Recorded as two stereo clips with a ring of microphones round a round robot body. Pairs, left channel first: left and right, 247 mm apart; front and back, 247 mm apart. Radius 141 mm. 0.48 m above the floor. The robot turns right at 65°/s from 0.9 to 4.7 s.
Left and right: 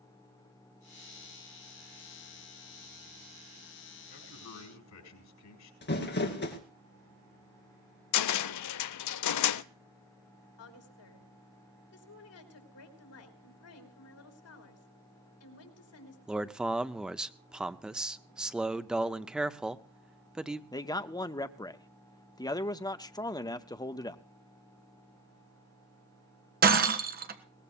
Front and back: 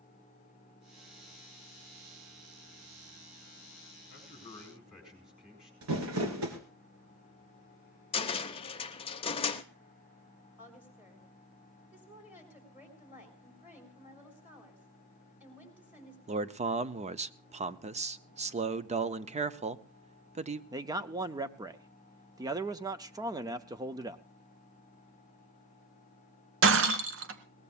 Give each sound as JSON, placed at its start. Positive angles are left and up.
{"t": 4.1, "sound": "a man speaking", "azimuth_deg": 50, "distance_m": 4.5}
{"t": 5.8, "sound": "crumpling", "azimuth_deg": 140, "distance_m": 2.5}
{"t": 8.1, "sound": "a cupboard door", "azimuth_deg": 70, "distance_m": 0.6}
{"t": 10.6, "sound": "a woman speaking", "azimuth_deg": 95, "distance_m": 3.5}
{"t": 16.3, "sound": "a man speaking", "azimuth_deg": -175, "distance_m": 0.8}
{"t": 20.7, "sound": "a man speaking", "azimuth_deg": 135, "distance_m": 0.7}
{"t": 26.6, "sound": "breaking glass", "azimuth_deg": -145, "distance_m": 1.5}